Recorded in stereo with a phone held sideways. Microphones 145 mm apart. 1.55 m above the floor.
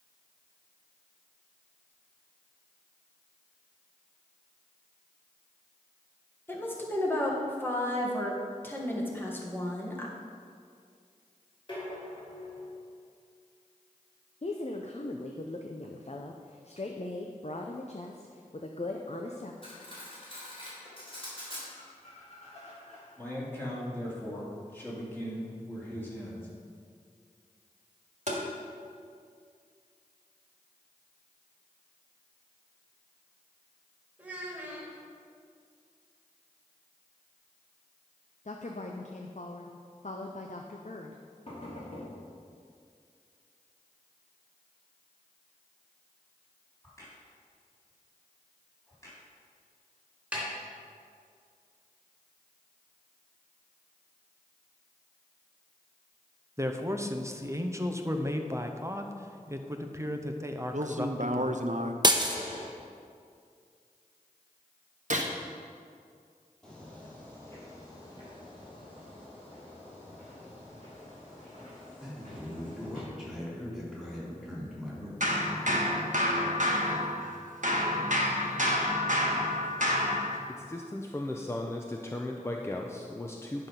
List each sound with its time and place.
6.5 s a woman speaking: 15° left (ahead or behind), 1.6 m
11.7 s dishes clattering: 35° left (ahead or behind), 3 m
14.4 s a woman speaking: 50° left (ahead or behind), 0.6 m
19.6 s cutlery clinking: 40° left (ahead or behind), 3 m
21.8 s a squeak: 50° left (ahead or behind), 3 m
23.2 s a man speaking: 15° left (ahead or behind), 2.5 m
28.3 s tapping: 50° right (ahead or behind), 1.4 m
34.2 s a child speaking: 10° right (ahead or behind), 2 m
38.5 s a woman speaking: 55° left (ahead or behind), 0.6 m
41.5 s knocking: 45° left (ahead or behind), 2.5 m
46.8 s a crack: 20° left (ahead or behind), 3.5 m
50.3 s a snare drum: 5° right (ahead or behind), 3 m
56.6 s a man speaking: 20° right (ahead or behind), 0.6 m
60.7 s a man speaking: 60° right (ahead or behind), 0.6 m
62.0 s breaking glass: 30° right (ahead or behind), 0.8 m
65.1 s a gunshot: 55° right (ahead or behind), 1.0 m
66.6 s footsteps: 5° left (ahead or behind), 2.5 m; by 73.0 s 65° left (ahead or behind), 5.5 m
72.0 s a man speaking: centre (ahead or behind), 3.5 m
75.2 s hammering: 60° right (ahead or behind), 1.1 m
80.5 s a man speaking: 20° left (ahead or behind), 0.5 m